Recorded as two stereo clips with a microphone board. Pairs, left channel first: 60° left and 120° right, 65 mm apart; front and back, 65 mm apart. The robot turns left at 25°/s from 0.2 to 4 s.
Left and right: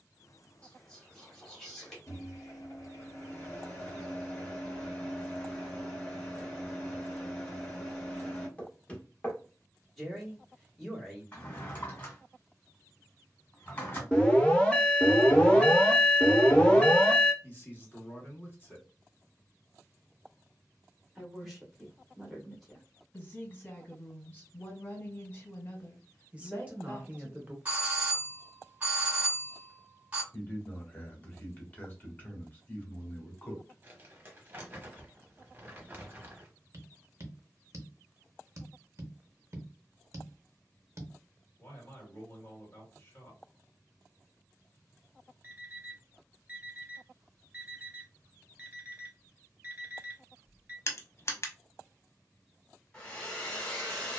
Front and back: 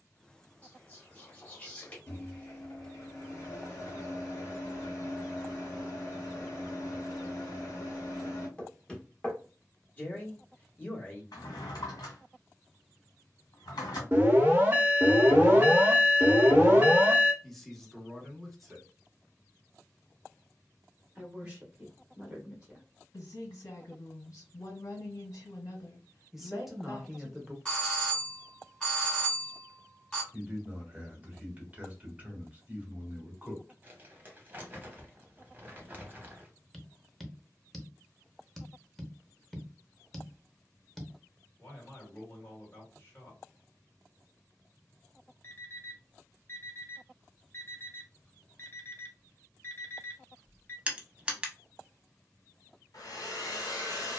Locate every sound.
0.6 s whispering: 20° left, 1.3 m; by 2.0 s 15° right, 1.3 m
2.1 s a microwave: 50° left, 1.3 m; by 8.5 s straight ahead, 1.3 m
8.6 s knocking: 40° left, 0.7 m
10.0 s a man speaking: 20° right, 1.1 m
11.3 s a drawer: 5° left, 1.4 m
14.1 s an alarm: 130° left, 0.6 m
17.4 s a man speaking: 85° left, 0.9 m
21.1 s a woman speaking: 145° left, 1.1 m
23.1 s a woman speaking: 5° left, 1.6 m
26.3 s a man speaking: 100° right, 0.7 m
27.6 s a doorbell: 65° right, 1.6 m
30.3 s a man speaking: 120° left, 1.1 m
33.8 s crumpling: 145° right, 0.9 m
36.7 s tapping: 85° right, 0.6 m
41.6 s a man speaking: 30° left, 1.5 m
45.4 s an alarm clock: 55° right, 0.7 m
50.9 s crushing: 110° left, 0.6 m
52.9 s a hair dryer: 10° right, 0.9 m